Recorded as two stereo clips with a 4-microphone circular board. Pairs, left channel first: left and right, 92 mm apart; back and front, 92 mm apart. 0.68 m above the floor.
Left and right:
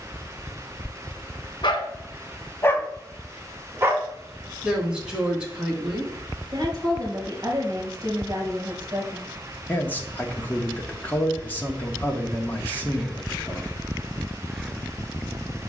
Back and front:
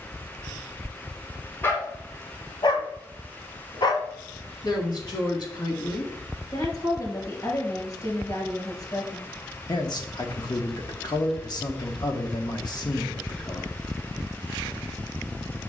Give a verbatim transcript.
There was George Knightley. Then I told him that the other name student Daddy had spoken. Hence, I concluded that the color is something other than my seeming color.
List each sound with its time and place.
1.6 s a dog barking: 115° left, 1.6 m; by 4.1 s 140° right, 1.4 m
4.6 s a woman speaking: 165° right, 1.6 m
6.5 s a woman speaking: 135° right, 3.5 m
9.7 s a man speaking: 155° left, 1.3 m